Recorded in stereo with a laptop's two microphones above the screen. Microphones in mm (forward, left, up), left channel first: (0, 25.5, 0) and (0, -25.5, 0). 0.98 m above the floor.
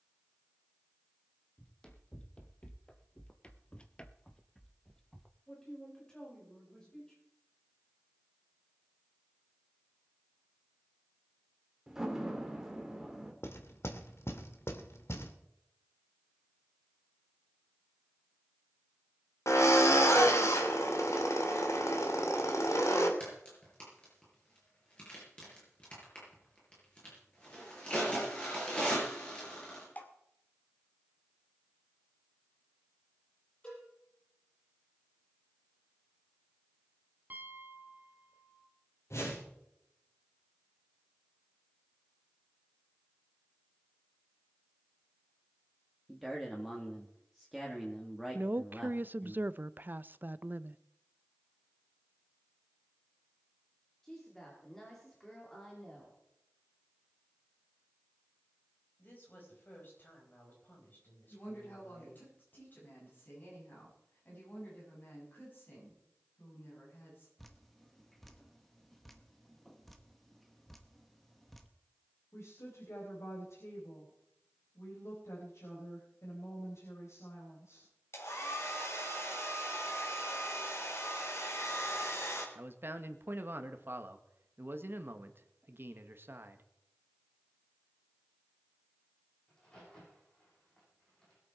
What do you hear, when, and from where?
1.6 s running footsteps: 20° left (ahead or behind), 2.0 m; by 5.3 s centre (ahead or behind), 1.4 m
5.5 s a man speaking: 20° left (ahead or behind), 5.5 m
11.9 s a door slam: 10° right (ahead or behind), 1.6 m
13.4 s knocking: 60° left (ahead or behind), 1.9 m
19.5 s a drill: 90° left, 2 m
23.2 s a crack: 25° left (ahead or behind), 6 m
29.9 s dripping: 40° left (ahead or behind), 1.6 m
33.6 s a cowbell: 25° left (ahead or behind), 9 m
37.3 s a piano: 40° right (ahead or behind), 1.4 m
39.1 s a whoosh: 70° left (ahead or behind), 6.5 m
46.1 s a man speaking: centre (ahead or behind), 2 m
48.4 s a woman speaking: 45° right (ahead or behind), 0.5 m
54.0 s a woman speaking: 10° left (ahead or behind), 2.5 m
59.0 s a woman speaking: 45° left (ahead or behind), 5 m
61.3 s a woman speaking: 45° left (ahead or behind), 7 m
67.4 s dripping: 5° left (ahead or behind), 0.9 m
72.3 s a woman speaking: 80° left, 4 m
78.1 s a hair dryer: 65° left (ahead or behind), 3.5 m
82.5 s a man speaking: 50° right (ahead or behind), 1.5 m
89.5 s a crack: 25° left (ahead or behind), 7.5 m